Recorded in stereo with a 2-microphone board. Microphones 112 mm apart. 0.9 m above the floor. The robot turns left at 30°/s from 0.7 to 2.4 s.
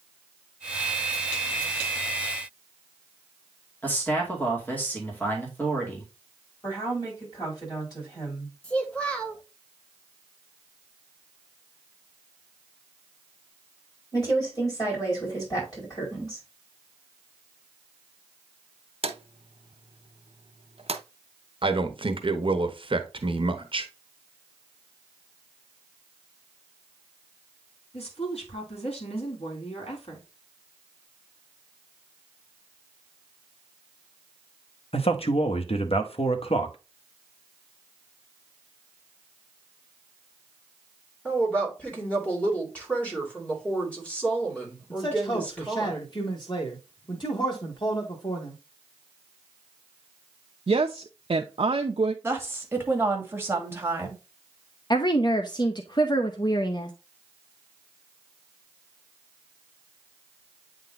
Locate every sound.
3.8 s a man speaking: 15° left (ahead or behind), 2.5 m
6.6 s a woman speaking: 35° left (ahead or behind), 5.5 m
8.6 s a child speaking: 10° left (ahead or behind), 2 m
14.1 s a woman speaking: 35° left (ahead or behind), 5.5 m
19.0 s a drawer: 60° right (ahead or behind), 0.9 m
21.6 s a man speaking: 50° right (ahead or behind), 1.1 m
27.9 s a woman speaking: 60° left (ahead or behind), 3 m
34.9 s a man speaking: 60° left (ahead or behind), 1.0 m
41.2 s a woman speaking: 10° left (ahead or behind), 3 m
44.9 s a man speaking: 45° left (ahead or behind), 1.2 m
50.7 s a woman speaking: 55° right (ahead or behind), 0.5 m
52.2 s a woman speaking: 20° right (ahead or behind), 1.9 m
54.9 s a woman speaking: 40° left (ahead or behind), 0.6 m